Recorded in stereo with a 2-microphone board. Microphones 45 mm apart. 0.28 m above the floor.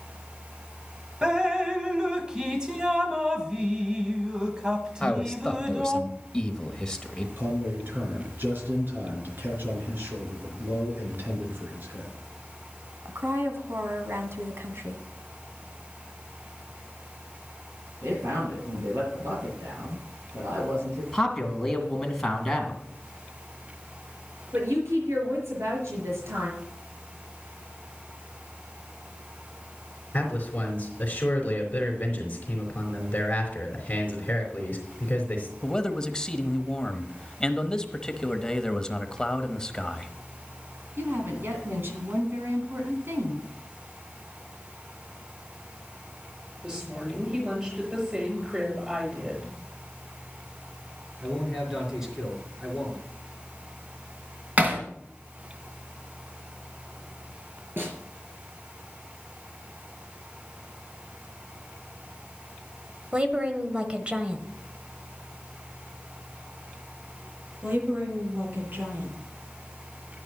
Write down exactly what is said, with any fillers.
I was thought there was some evil history. Conway turned just in time to catch on his shoulder the blow intended for his head. A cry of horror ran through the country. They found it when they let the bucket down, but I wasn't. Popularly, a woman found out. But you keep your wits about you this time. Hapless ones, assuredly a bitter vengeance came upon them thereafter at the hands of Heracles, because they... The weather was exceedingly warm, and on this particular day there was not a cloud in the sky. You haven't yet mentioned one very important thing. This morning he lunched at the same crib I did. I won't have Dante's killed. I won't. Laboring like a giant. Laboring like a giant.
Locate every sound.
1.2 s dripping: 20° right (ahead or behind), 1.2 m
5.0 s a man speaking: 15° left (ahead or behind), 1.4 m
7.4 s a man speaking: 45° right (ahead or behind), 4.5 m
13.1 s a woman speaking: 60° right (ahead or behind), 1.7 m
18.0 s a man speaking: 80° right, 7 m
21.1 s a man speaking: 10° left (ahead or behind), 3 m
24.5 s a woman speaking: 70° right (ahead or behind), 5 m
30.1 s a man speaking: 30° left (ahead or behind), 4 m
35.6 s a man speaking: 15° left (ahead or behind), 1.0 m
41.0 s a woman speaking: 50° right (ahead or behind), 2.5 m
46.6 s a woman speaking: 25° right (ahead or behind), 5.5 m
51.2 s a man speaking: 10° right (ahead or behind), 5 m
54.6 s hammering: 40° right (ahead or behind), 2.5 m
57.8 s a snare drum: 55° right (ahead or behind), 3.5 m
63.1 s a woman speaking: 25° right (ahead or behind), 1.2 m
67.6 s a woman speaking: 45° right (ahead or behind), 7.5 m